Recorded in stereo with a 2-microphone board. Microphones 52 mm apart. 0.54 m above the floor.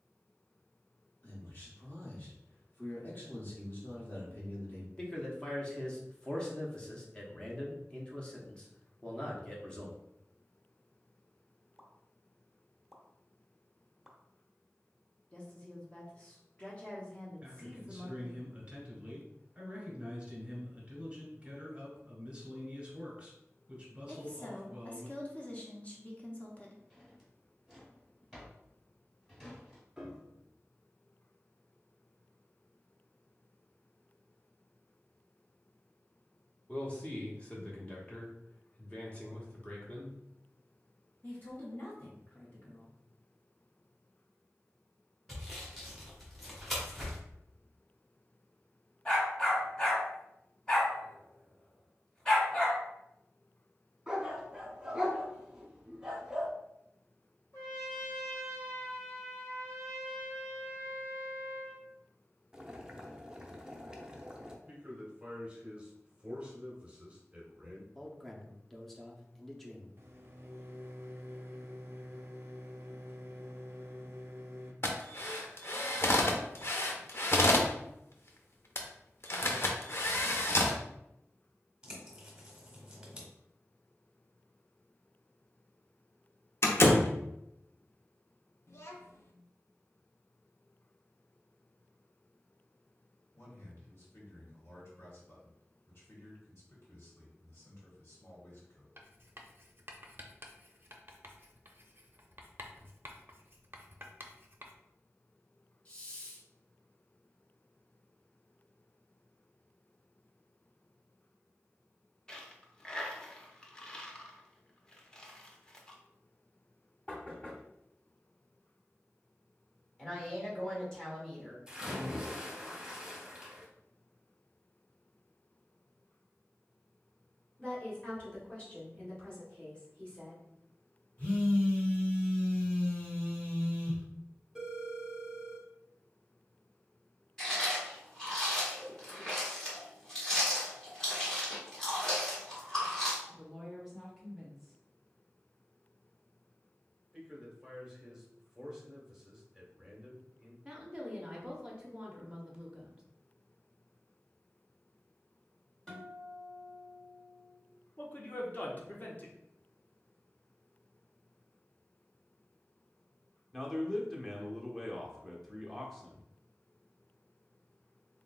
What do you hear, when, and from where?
1.2 s a man speaking: 40° left (ahead or behind), 1.3 m
5.0 s a man speaking: 20° left (ahead or behind), 0.8 m
11.8 s a pop: 5° right (ahead or behind), 0.7 m
15.3 s a woman speaking: 25° left (ahead or behind), 1.0 m
17.4 s a man speaking: 20° right (ahead or behind), 1.6 m
24.1 s a woman speaking: 30° left (ahead or behind), 0.8 m
26.9 s a drawer: 5° left (ahead or behind), 2 m
30.0 s a piano: 10° right (ahead or behind), 0.8 m
36.7 s a man speaking: 25° left (ahead or behind), 1.1 m
41.2 s a man speaking: 40° left (ahead or behind), 1.0 m
45.3 s sawing: 5° left (ahead or behind), 1.5 m
49.0 s a dog barking: 15° left (ahead or behind), 1.4 m
54.1 s a dog barking: 10° right (ahead or behind), 1.8 m
57.5 s a trumpet: 60° left (ahead or behind), 1.3 m
62.5 s boiling: 15° right (ahead or behind), 0.6 m
64.7 s a man speaking: 20° right (ahead or behind), 1.5 m
68.0 s a man speaking: 5° left (ahead or behind), 0.6 m
70.0 s a microwave: 45° right (ahead or behind), 0.6 m
74.8 s a drill: 50° left (ahead or behind), 0.6 m
81.8 s a bird: 15° right (ahead or behind), 1.2 m
86.6 s a door slam: 55° left (ahead or behind), 0.6 m
88.7 s a child speaking: 60° left (ahead or behind), 0.5 m
93.3 s a man speaking: 55° left (ahead or behind), 1.4 m
99.0 s writing: 40° right (ahead or behind), 0.5 m
105.8 s a hiss: 25° left (ahead or behind), 1.2 m
112.3 s a dropped coin: 15° left (ahead or behind), 0.6 m
117.1 s knocking: 25° left (ahead or behind), 2 m
120.0 s a woman speaking: 15° left (ahead or behind), 1.9 m
121.7 s a splash: 10° right (ahead or behind), 2 m
127.6 s a woman speaking: 25° left (ahead or behind), 2 m
131.2 s a phone buzzing: 35° left (ahead or behind), 1.4 m
134.6 s a phone ringing: 5° right (ahead or behind), 1.7 m
137.4 s chewing: 10° left (ahead or behind), 1.5 m
143.3 s a woman speaking: centre (ahead or behind), 0.9 m
147.1 s a man speaking: 5° right (ahead or behind), 1.3 m
150.7 s a woman speaking: 15° right (ahead or behind), 0.8 m
155.9 s a guitar: 10° left (ahead or behind), 1.7 m
158.0 s a man speaking: 35° left (ahead or behind), 0.8 m
163.5 s a man speaking: 10° left (ahead or behind), 1.0 m